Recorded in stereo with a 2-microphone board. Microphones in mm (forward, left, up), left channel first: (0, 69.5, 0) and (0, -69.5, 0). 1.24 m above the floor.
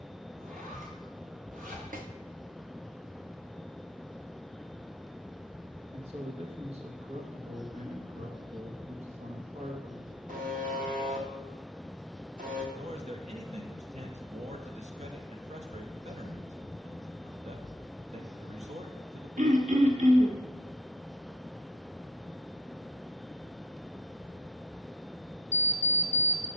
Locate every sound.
0.4 s a zipper: 75° right (ahead or behind), 3 m
1.9 s a snare drum: 75° right (ahead or behind), 0.9 m
5.9 s a man speaking: 50° right (ahead or behind), 1.7 m
10.3 s a buzzer: 70° right (ahead or behind), 1.6 m
12.8 s a man speaking: 55° right (ahead or behind), 1.0 m
19.4 s throat clearing: 60° right (ahead or behind), 1.2 m
25.5 s an alarm clock: 55° right (ahead or behind), 1.0 m